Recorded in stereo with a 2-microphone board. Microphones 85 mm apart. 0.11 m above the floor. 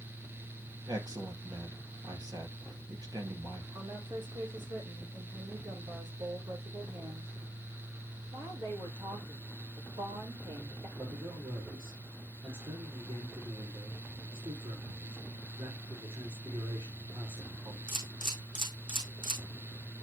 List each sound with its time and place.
0.9 s a man speaking: 50° right (ahead or behind), 2.5 m
3.7 s a woman speaking: 60° right (ahead or behind), 3.5 m
8.3 s a woman speaking: 70° right (ahead or behind), 4 m
11.0 s a man speaking: 75° right (ahead or behind), 5 m
17.9 s a camera shutter: 80° right, 3 m